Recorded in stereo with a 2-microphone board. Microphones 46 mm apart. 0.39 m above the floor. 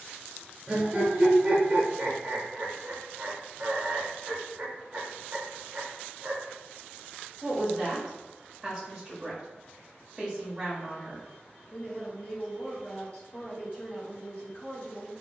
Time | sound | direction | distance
0.7 | laughter | 30° right (ahead or behind) | 0.9 m
7.4 | a woman speaking | 15° right (ahead or behind) | 1.1 m
11.7 | a woman speaking | 35° left (ahead or behind) | 2.0 m